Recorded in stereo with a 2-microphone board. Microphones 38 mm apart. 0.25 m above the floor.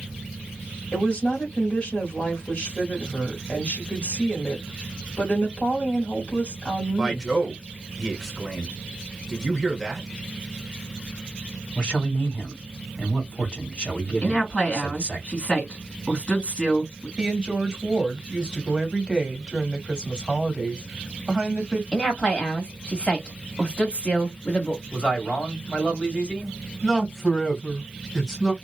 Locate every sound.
0.9 s a woman speaking: 30° left (ahead or behind), 1.6 m
7.0 s a man speaking: 5° right (ahead or behind), 1.5 m
11.8 s a man speaking: 30° left (ahead or behind), 1.8 m
14.2 s a woman speaking: 30° left (ahead or behind), 2 m
17.2 s a woman speaking: 20° right (ahead or behind), 1.1 m
21.9 s a woman speaking: 30° left (ahead or behind), 1.3 m
24.9 s a man speaking: 30° left (ahead or behind), 1.1 m
26.8 s a man speaking: centre (ahead or behind), 1.5 m